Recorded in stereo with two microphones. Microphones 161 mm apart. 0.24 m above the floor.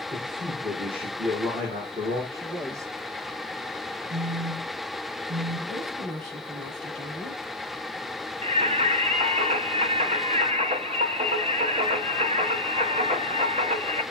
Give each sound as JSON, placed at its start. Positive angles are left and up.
{"t": 0.1, "sound": "a man speaking", "side_deg": -60, "distance_m": 9.0}
{"t": 2.3, "sound": "a man speaking", "side_deg": -20, "distance_m": 1.0}
{"t": 4.1, "sound": "a phone buzzing", "side_deg": -80, "distance_m": 8.0}
{"t": 5.7, "sound": "a woman speaking", "side_deg": -40, "distance_m": 6.0}
{"t": 8.4, "sound": "singing", "side_deg": -40, "distance_m": 1.5}